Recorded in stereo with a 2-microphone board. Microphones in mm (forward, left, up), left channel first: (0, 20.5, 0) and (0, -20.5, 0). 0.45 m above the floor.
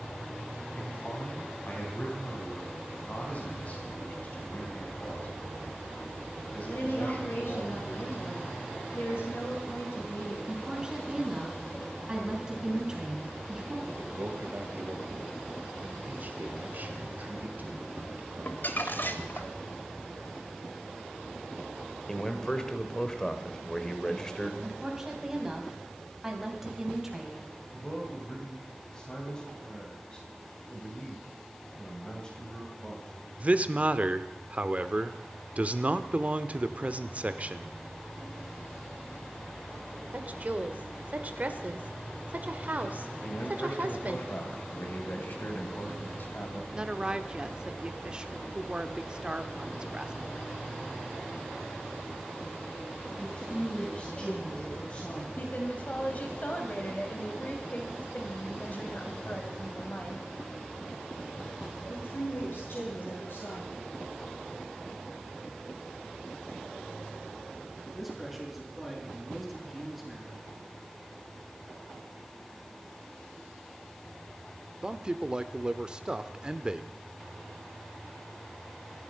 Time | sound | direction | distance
0.8 | a man speaking | 40° left (ahead or behind) | 3.5 m
6.7 | a woman speaking | 80° left | 8.5 m
10.5 | a woman speaking | 15° right (ahead or behind) | 4.5 m
13.9 | a man speaking | 45° right (ahead or behind) | 2.5 m
18.4 | crumpling | 55° left (ahead or behind) | 1.3 m
22.1 | a man speaking | 15° left (ahead or behind) | 1.8 m
24.6 | a woman speaking | 10° right (ahead or behind) | 3.5 m
27.7 | a man speaking | 20° left (ahead or behind) | 3 m
33.4 | a man speaking | 35° right (ahead or behind) | 0.9 m
40.1 | a woman speaking | 40° right (ahead or behind) | 1.6 m
43.2 | a man speaking | 55° left (ahead or behind) | 3 m
46.7 | a woman speaking | 20° right (ahead or behind) | 0.9 m
53.2 | a woman speaking | 25° left (ahead or behind) | 3 m
55.4 | a woman speaking | 40° left (ahead or behind) | 2 m
61.9 | a woman speaking | 65° left (ahead or behind) | 9 m
67.9 | a man speaking | centre (ahead or behind) | 5 m
74.8 | a man speaking | 20° right (ahead or behind) | 1.0 m